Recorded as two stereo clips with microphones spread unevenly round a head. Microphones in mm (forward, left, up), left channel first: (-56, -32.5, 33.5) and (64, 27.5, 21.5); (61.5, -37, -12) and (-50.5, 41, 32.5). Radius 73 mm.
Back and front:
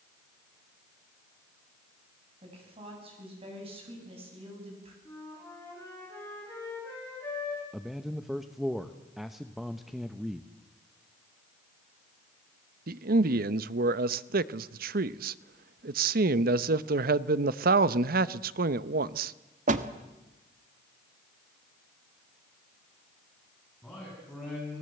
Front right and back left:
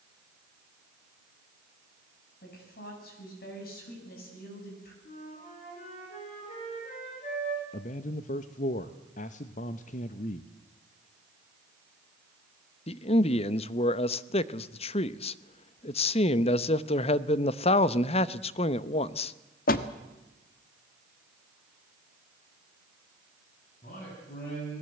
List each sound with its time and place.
2.4 s a woman speaking: 25° right, 9 m
5.0 s a flute: 80° right, 6.5 m
7.7 s a man speaking: 60° right, 0.9 m
12.9 s a man speaking: 10° left, 0.8 m
19.7 s a door slam: 10° right, 1.3 m
23.8 s a man speaking: 70° right, 9.5 m